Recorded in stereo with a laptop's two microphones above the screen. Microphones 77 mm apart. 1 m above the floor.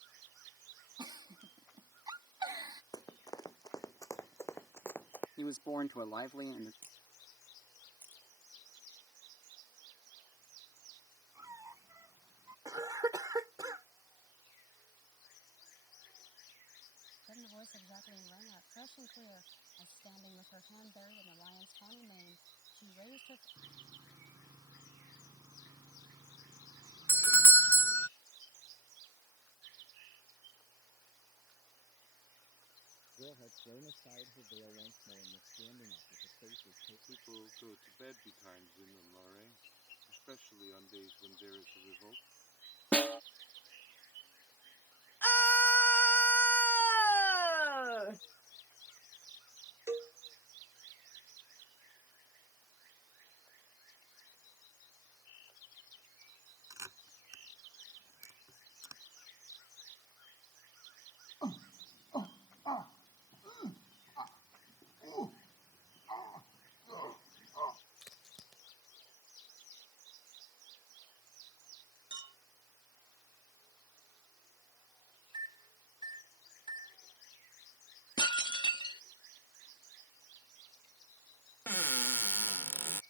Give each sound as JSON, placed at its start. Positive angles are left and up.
{"t": 1.0, "sound": "a giggle", "side_deg": -65}
{"t": 2.9, "sound": "running footsteps", "side_deg": 60}
{"t": 5.4, "sound": "a man speaking", "side_deg": 70}
{"t": 6.8, "sound": "a camera shutter", "side_deg": -30}
{"t": 11.3, "sound": "a squeak", "side_deg": -45}
{"t": 12.7, "sound": "a cough", "side_deg": -50}
{"t": 17.3, "sound": "a woman speaking", "side_deg": 75}
{"t": 23.6, "sound": "sawing", "side_deg": -60}
{"t": 27.1, "sound": "a doorbell", "side_deg": 30}
{"t": 33.1, "sound": "a man speaking", "side_deg": 55}
{"t": 37.1, "sound": "a man speaking", "side_deg": 15}
{"t": 42.9, "sound": "a snare drum", "side_deg": 15}
{"t": 45.2, "sound": "a scream", "side_deg": 25}
{"t": 49.9, "sound": "a cowbell", "side_deg": -35}
{"t": 56.7, "sound": "a camera shutter", "side_deg": -40}
{"t": 61.4, "sound": "a shout", "side_deg": 65}
{"t": 68.0, "sound": "a crack", "side_deg": 5}
{"t": 72.1, "sound": "a clink", "side_deg": -85}
{"t": 75.3, "sound": "a microwave", "side_deg": -80}
{"t": 78.2, "sound": "dishes clattering", "side_deg": 85}
{"t": 81.7, "sound": "a cupboard door", "side_deg": 25}